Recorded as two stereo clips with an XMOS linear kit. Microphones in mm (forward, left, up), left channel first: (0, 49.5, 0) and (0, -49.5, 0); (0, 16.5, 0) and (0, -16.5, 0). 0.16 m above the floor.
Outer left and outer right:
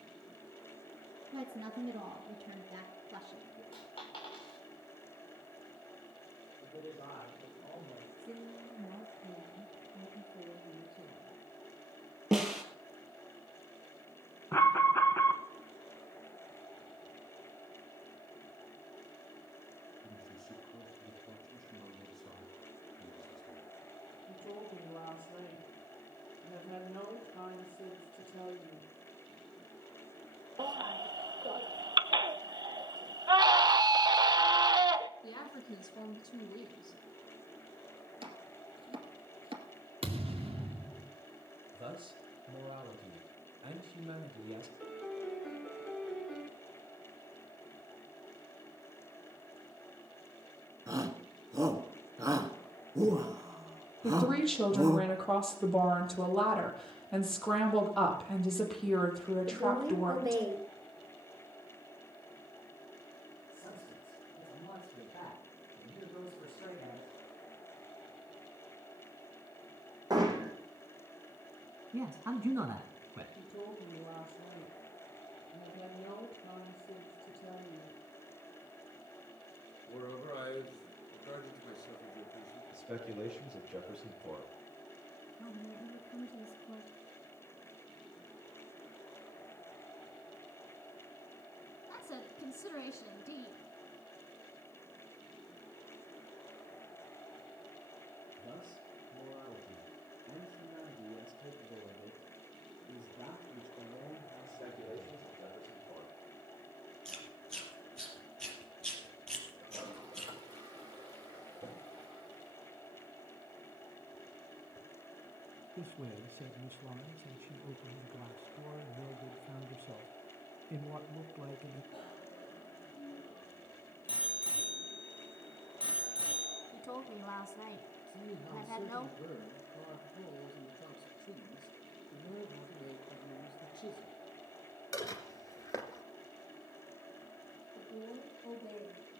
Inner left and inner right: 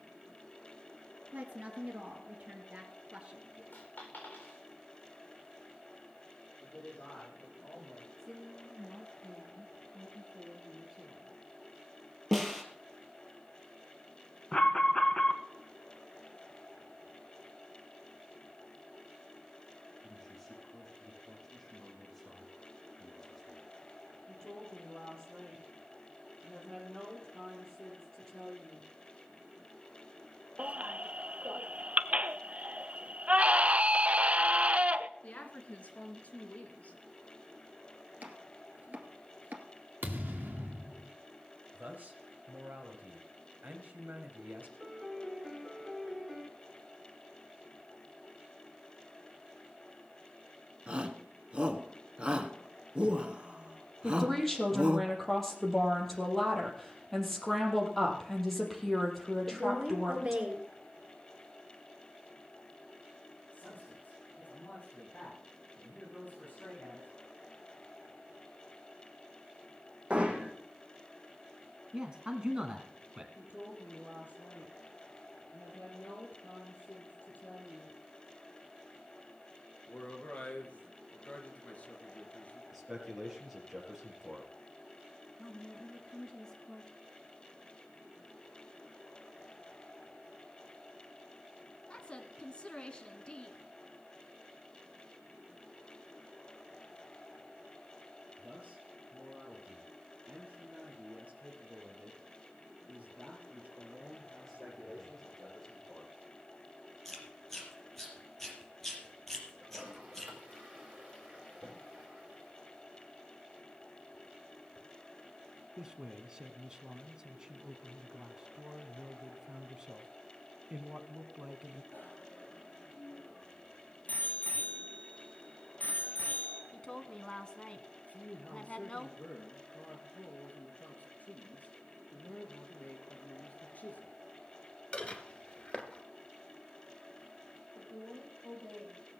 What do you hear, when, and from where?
1.3 s a woman speaking: 60° right (ahead or behind), 2.5 m; by 3.6 s 35° right (ahead or behind), 2.5 m
3.7 s a dropped coin: 60° left (ahead or behind), 7 m
6.6 s a man speaking: 55° left (ahead or behind), 6 m
8.2 s a woman speaking: 5° right (ahead or behind), 3.5 m
12.3 s a snare drum: 5° right (ahead or behind), 3 m
14.5 s an alarm: 25° left (ahead or behind), 1.7 m
20.0 s a man speaking: 5° left (ahead or behind), 6 m
24.3 s a woman speaking: 20° left (ahead or behind), 4 m
30.6 s a baby crying: 45° right (ahead or behind), 0.5 m
35.2 s a woman speaking: 45° left (ahead or behind), 2 m
38.2 s chopping: 60° right (ahead or behind), 2 m
40.0 s a thud: 80° right, 2 m
41.7 s a man speaking: 60° right (ahead or behind), 3 m
44.8 s a piano: centre (ahead or behind), 1.2 m
50.9 s a shout: 35° right (ahead or behind), 1.5 m
54.0 s a woman speaking: 5° left (ahead or behind), 4.5 m
59.5 s a woman speaking: 40° right (ahead or behind), 2 m
63.5 s a man speaking: 60° left (ahead or behind), 10 m
70.1 s hammering: 40° right (ahead or behind), 3.5 m
71.9 s a man speaking: 25° right (ahead or behind), 1.4 m
73.4 s a woman speaking: 70° left (ahead or behind), 5 m
79.9 s a man speaking: 40° left (ahead or behind), 3 m
82.7 s a man speaking: 10° right (ahead or behind), 4.5 m
85.4 s a woman speaking: 20° left (ahead or behind), 1.6 m
91.9 s a woman speaking: 30° left (ahead or behind), 1.4 m
98.4 s a man speaking: 55° right (ahead or behind), 4.5 m
104.4 s a man speaking: 15° left (ahead or behind), 7 m
107.0 s chewing: 10° left (ahead or behind), 4.5 m
109.6 s a toilet flushing: 45° right (ahead or behind), 5.5 m
115.8 s a man speaking: 25° right (ahead or behind), 1.2 m
121.9 s a bicycle bell: 65° left (ahead or behind), 3 m
126.7 s a woman speaking: 30° left (ahead or behind), 1.2 m
128.1 s a man speaking: 50° left (ahead or behind), 2.5 m
134.9 s dishes clattering: 35° left (ahead or behind), 1.6 m
137.8 s a woman speaking: 5° left (ahead or behind), 6 m